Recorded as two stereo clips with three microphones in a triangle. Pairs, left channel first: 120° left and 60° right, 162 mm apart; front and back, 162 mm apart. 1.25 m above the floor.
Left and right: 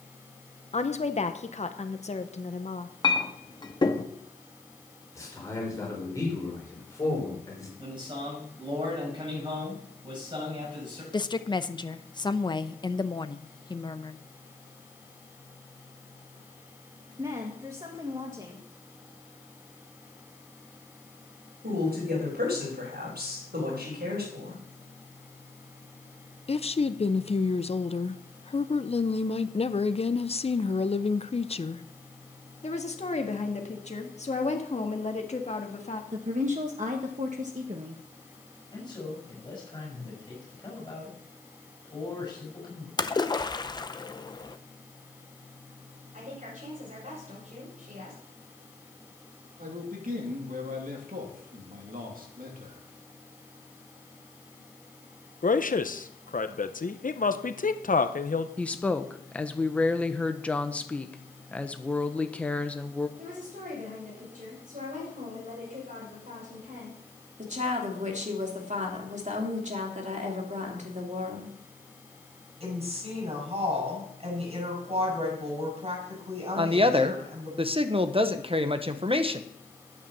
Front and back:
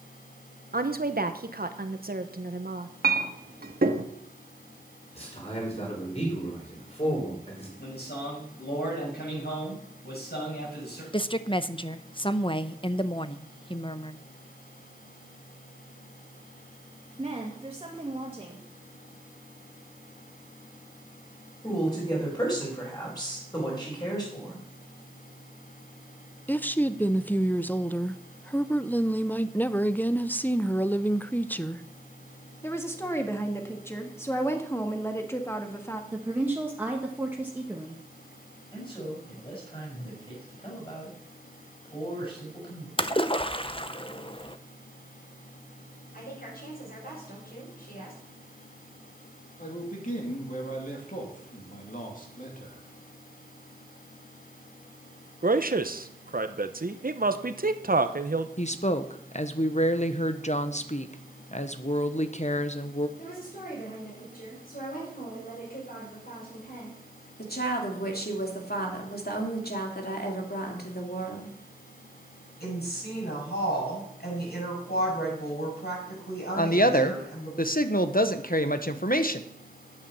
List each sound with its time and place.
0.7 s a woman speaking: 165° left, 1.0 m
3.0 s a clink: straight behind, 1.1 m
5.2 s a man speaking: 50° left, 5 m
7.8 s a man speaking: straight ahead, 7.5 m
11.1 s a woman speaking: 60° left, 0.7 m
17.2 s a woman speaking: 125° right, 1.9 m
21.6 s a woman speaking: 70° right, 5 m
26.5 s a woman speaking: 80° left, 0.6 m
32.6 s a woman speaking: 75° left, 1.6 m
36.1 s a woman speaking: 100° right, 1.1 m
38.7 s a man speaking: 60° left, 6 m
43.0 s a splash: 60° left, 0.7 m
46.1 s a woman speaking: 15° right, 6 m
49.6 s a man speaking: 30° right, 2.5 m
55.4 s a man speaking: 155° left, 0.9 m
58.6 s a woman speaking: 40° left, 1.0 m
63.2 s a woman speaking: 25° right, 5.5 m
67.4 s a woman speaking: 15° right, 2.5 m
72.6 s a woman speaking: 5° right, 8 m
76.6 s a woman speaking: 10° right, 1.0 m